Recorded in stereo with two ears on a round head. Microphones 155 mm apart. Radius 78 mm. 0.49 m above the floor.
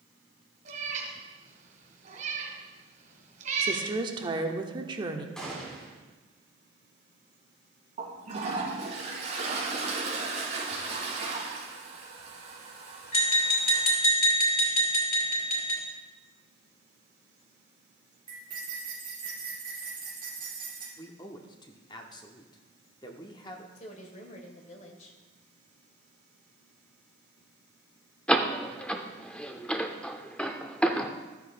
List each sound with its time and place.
0.7 s a cat meowing: 45° right (ahead or behind), 2 m
3.6 s a woman speaking: 25° right (ahead or behind), 0.9 m
5.4 s a gunshot: 5° left (ahead or behind), 3.5 m
8.0 s a toilet flushing: 40° right (ahead or behind), 4.5 m
13.1 s tapping: 55° left (ahead or behind), 4 m
18.3 s cutlery clinking: 30° right (ahead or behind), 5 m
21.0 s a man speaking: 25° left (ahead or behind), 1.0 m
23.8 s a woman speaking: 40° left (ahead or behind), 1.7 m
28.3 s a door slam: 5° left (ahead or behind), 0.7 m